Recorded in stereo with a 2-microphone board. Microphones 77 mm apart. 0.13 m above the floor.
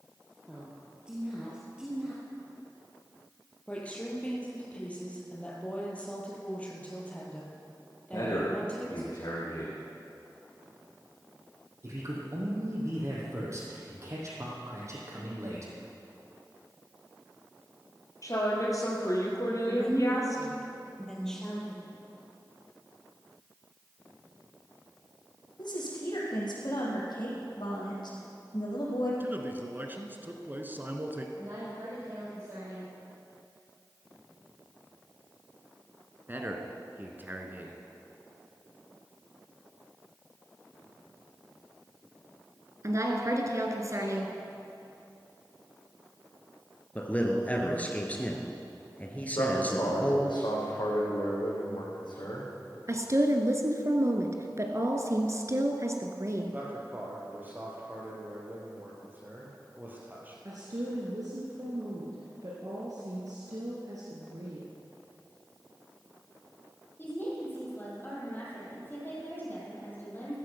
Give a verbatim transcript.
Oh, isn't that, isn't that? Break string fingers into pieces and let boil in salted water until tender. Better, he's interrogated. If he could only be there first and catch Bob Cratchit coming late. Shall I make some for you, Cordelia? He asked. Then shouted. Missus Peterkins put on her cape bonnet, and the little boy... None of these elections took place simultaneously. And I heard it down concerning. Better, he interrogated. And I have heard a tale concerning. But little ever escapes him, and he says that the whole part of where living were concerned. I stood and listened for a moment, but all seemed still as the grave. Not far, where soft-hearted where living were concerned, was touched. I stood and listened for a moment, but all seemed still as the grave. These vacancies was are hermaphrodites, yet they pair together as you learn.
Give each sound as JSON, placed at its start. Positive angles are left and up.
{"t": 0.5, "sound": "a woman speaking", "side_deg": -10, "distance_m": 2.5}
{"t": 3.7, "sound": "a woman speaking", "side_deg": 15, "distance_m": 3.5}
{"t": 8.1, "sound": "a man speaking", "side_deg": 50, "distance_m": 4.0}
{"t": 11.8, "sound": "a man speaking", "side_deg": -40, "distance_m": 4.5}
{"t": 18.2, "sound": "a woman speaking", "side_deg": 45, "distance_m": 3.5}
{"t": 19.7, "sound": "a woman speaking", "side_deg": 10, "distance_m": 4.0}
{"t": 25.6, "sound": "a woman speaking", "side_deg": 70, "distance_m": 5.5}
{"t": 29.2, "sound": "a man speaking", "side_deg": -25, "distance_m": 1.5}
{"t": 31.4, "sound": "a woman speaking", "side_deg": -40, "distance_m": 5.5}
{"t": 36.3, "sound": "a man speaking", "side_deg": -25, "distance_m": 1.7}
{"t": 42.8, "sound": "a woman speaking", "side_deg": -40, "distance_m": 2.0}
{"t": 47.0, "sound": "a man speaking", "side_deg": 20, "distance_m": 2.0}
{"t": 49.4, "sound": "a man speaking", "side_deg": 80, "distance_m": 5.5}
{"t": 52.9, "sound": "a woman speaking", "side_deg": -40, "distance_m": 1.6}
{"t": 56.5, "sound": "a man speaking", "side_deg": -25, "distance_m": 4.0}
{"t": 60.5, "sound": "a woman speaking", "side_deg": -50, "distance_m": 2.5}
{"t": 67.0, "sound": "a woman speaking", "side_deg": 25, "distance_m": 5.5}